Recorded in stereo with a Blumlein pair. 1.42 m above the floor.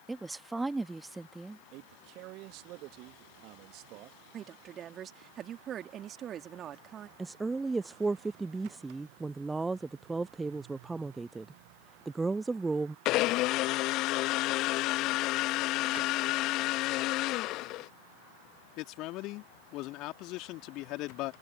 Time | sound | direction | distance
0.1 | a woman speaking | 5° right | ?
1.7 | a man speaking | 40° right | ?
4.3 | a woman speaking | 25° right | ?
7.2 | a woman speaking | 10° right | ?
13.1 | a blender | 40° left | ?
18.8 | a man speaking | 40° left | ?